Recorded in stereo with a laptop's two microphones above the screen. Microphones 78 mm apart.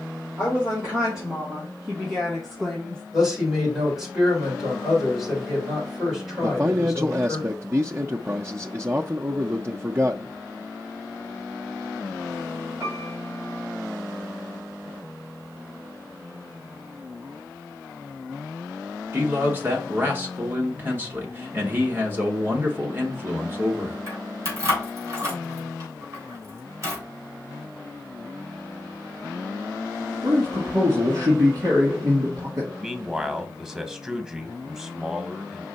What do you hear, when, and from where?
0.4 s a woman speaking: 10° right (ahead or behind), 3 m; by 3.0 s 10° left (ahead or behind), 1.1 m
3.1 s a man speaking: centre (ahead or behind), 3.5 m
6.4 s a man speaking: 30° right (ahead or behind), 0.5 m
12.8 s a piano: 30° right (ahead or behind), 2.5 m
19.1 s a man speaking: 25° right (ahead or behind), 1.6 m
24.1 s keys jangling: 35° right (ahead or behind), 3.5 m
30.2 s a man speaking: 45° right (ahead or behind), 2.0 m
32.8 s a man speaking: 10° right (ahead or behind), 1.2 m